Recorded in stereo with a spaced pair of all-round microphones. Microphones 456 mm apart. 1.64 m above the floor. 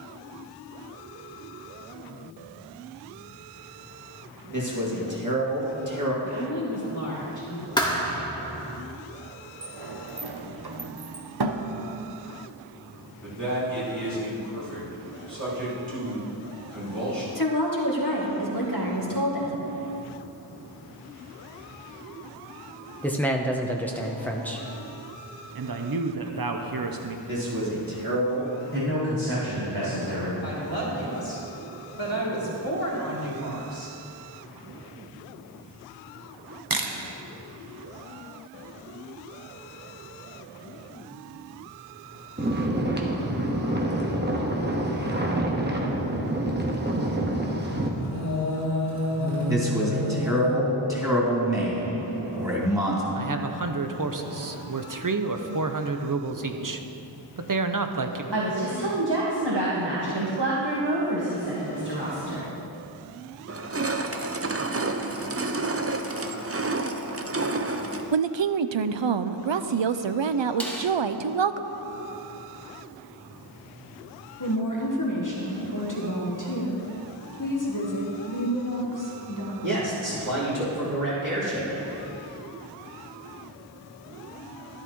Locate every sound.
4.5 s a man speaking: 40° right (ahead or behind), 2.5 m
6.2 s a woman speaking: 35° left (ahead or behind), 2 m
7.8 s a thud: 10° left (ahead or behind), 1.4 m
9.6 s a sliding door: 55° right (ahead or behind), 0.7 m
13.2 s a man speaking: 45° right (ahead or behind), 4.5 m
17.4 s a woman speaking: 45° left (ahead or behind), 2 m
23.0 s a man speaking: 5° left (ahead or behind), 0.7 m
25.6 s a man speaking: 50° right (ahead or behind), 0.6 m
27.3 s a man speaking: 50° right (ahead or behind), 3.5 m
28.7 s a man speaking: 85° right, 3 m
30.4 s a woman speaking: 50° left (ahead or behind), 3 m
36.7 s a camera shutter: 50° right (ahead or behind), 0.9 m
42.4 s snoring: 20° right (ahead or behind), 1.0 m
48.0 s singing: 35° right (ahead or behind), 3.5 m
49.5 s a man speaking: 5° right (ahead or behind), 3 m
53.1 s a man speaking: 45° right (ahead or behind), 0.6 m
58.3 s a woman speaking: 65° right (ahead or behind), 1.6 m
63.5 s crushing: 30° right (ahead or behind), 0.6 m
68.1 s a woman speaking: 70° right (ahead or behind), 0.5 m
70.6 s a snare drum: 5° left (ahead or behind), 1.1 m
74.4 s a woman speaking: 40° left (ahead or behind), 1.3 m
79.6 s a man speaking: 45° right (ahead or behind), 4 m